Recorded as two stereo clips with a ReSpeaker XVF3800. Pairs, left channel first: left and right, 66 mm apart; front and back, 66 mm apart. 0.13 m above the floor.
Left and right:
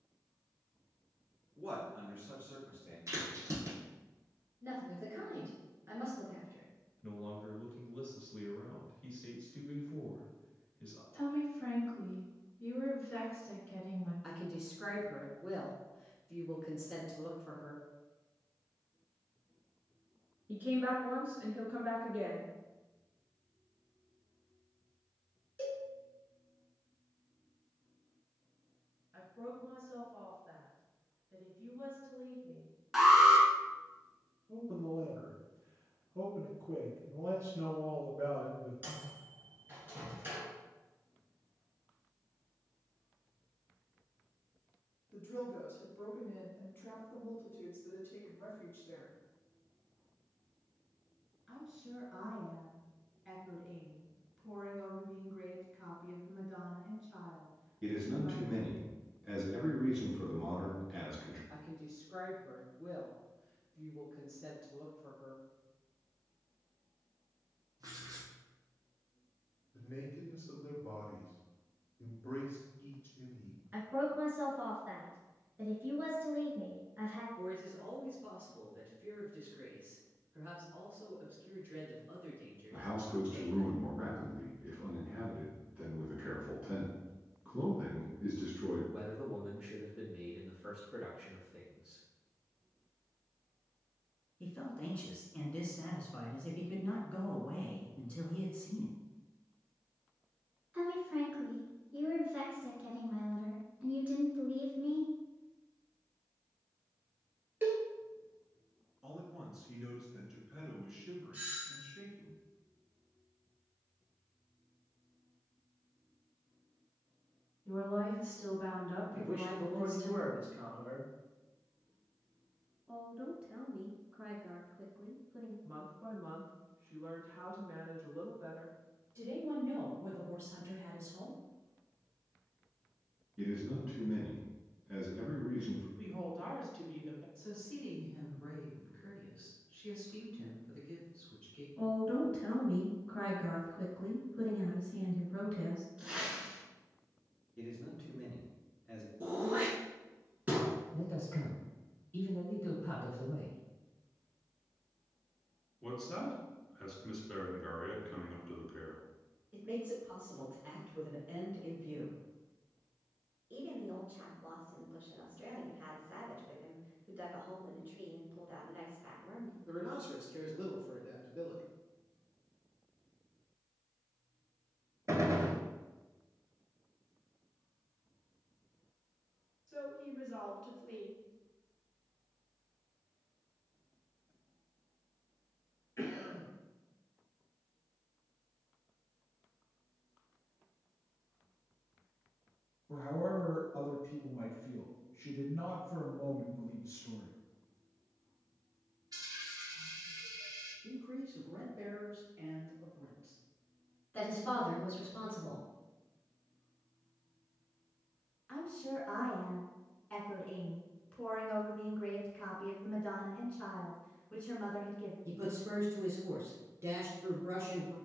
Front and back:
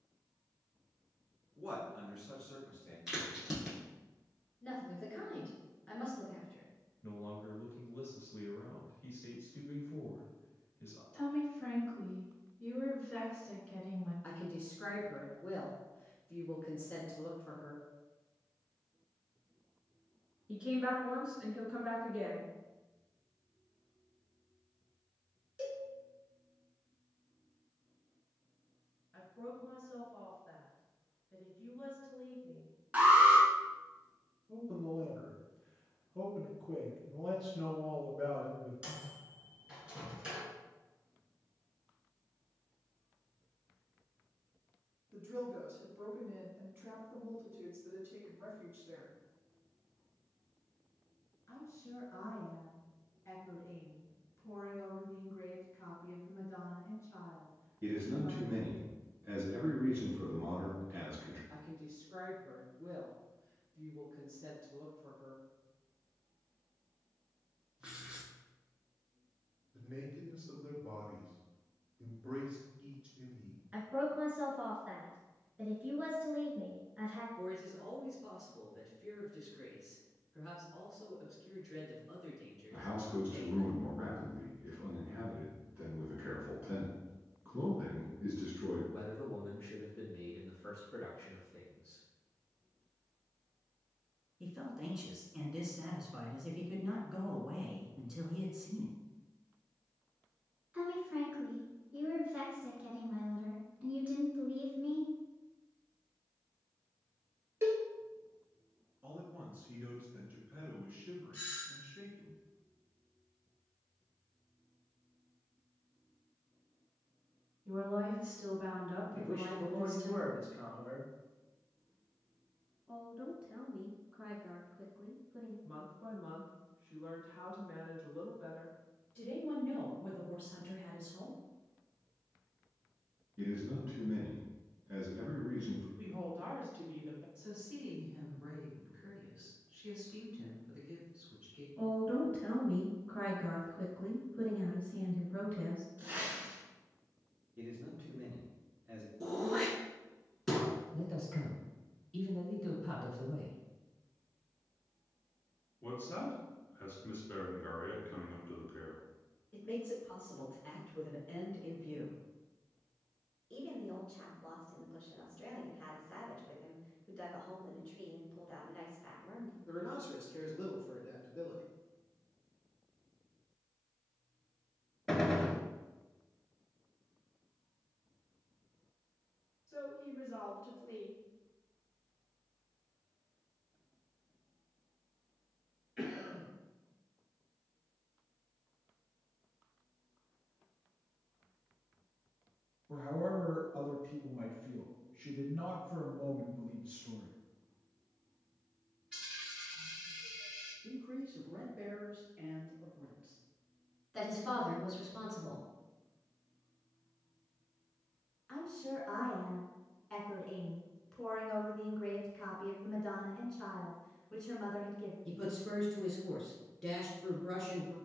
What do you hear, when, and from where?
1.6 s a man speaking: 135° right, 1.4 m; by 3.0 s 55° right, 1.6 m
3.1 s a crack: 95° right, 1.4 m
4.6 s a woman speaking: 65° right, 1.5 m
7.0 s a man speaking: 30° left, 1.3 m
11.1 s a woman speaking: 60° left, 1.3 m
14.2 s a woman speaking: 10° right, 1.2 m
20.5 s a woman speaking: 115° right, 1.2 m
25.6 s a cowbell: 125° left, 1.8 m
29.1 s a woman speaking: 60° right, 1.7 m
32.9 s an alarm: 165° right, 0.8 m
34.5 s a man speaking: 95° right, 2.0 m
38.8 s a microwave: 115° right, 1.4 m
45.1 s a woman speaking: 135° left, 1.6 m
51.5 s a woman speaking: 5° right, 1.9 m
57.8 s a man speaking: 170° right, 1.8 m
61.5 s a woman speaking: 150° right, 1.8 m
67.8 s writing: 105° right, 1.2 m
69.7 s a man speaking: 115° left, 1.3 m
73.7 s a woman speaking: 125° right, 1.3 m
77.4 s a man speaking: 90° right, 1.9 m
82.7 s a man speaking: 140° right, 1.3 m
88.9 s a man speaking: 35° right, 1.2 m
94.4 s a man speaking: 110° left, 1.1 m
100.7 s a woman speaking: 135° right, 1.1 m
107.6 s a cowbell: 140° right, 1.0 m
109.0 s a man speaking: 160° right, 1.2 m
111.3 s a doorbell: 50° right, 1.5 m
117.7 s a woman speaking: 125° left, 1.6 m
119.1 s a man speaking: 50° right, 1.3 m
122.9 s a woman speaking: 130° right, 1.1 m
125.6 s a woman speaking: 115° right, 1.4 m
129.2 s a woman speaking: 70° right, 1.5 m
133.4 s a man speaking: 145° right, 1.4 m
136.0 s a woman speaking: 165° left, 1.2 m
137.3 s a woman speaking: 135° left, 1.8 m
141.8 s a woman speaking: 35° left, 1.6 m
146.0 s a whoosh: 150° right, 0.9 m
147.6 s a man speaking: 160° left, 1.2 m
149.2 s throat clearing: 85° right, 1.0 m
150.9 s a man speaking: 75° left, 1.3 m
155.8 s a man speaking: 10° left, 1.2 m
159.5 s a man speaking: 45° right, 1.5 m
163.5 s a woman speaking: 60° right, 1.5 m
169.7 s a man speaking: 40° right, 1.5 m
175.1 s a gunshot: 85° right, 0.6 m
179.7 s a woman speaking: straight ahead, 1.9 m
186.0 s a cough: 105° left, 1.7 m
192.9 s a man speaking: 75° left, 1.4 m
199.1 s a dropped coin: 100° right, 1.6 m
200.8 s a man speaking: 120° right, 1.8 m
204.1 s a woman speaking: 90° left, 1.4 m
208.5 s a woman speaking: 60° left, 1.4 m
215.2 s a man speaking: 85° right, 1.5 m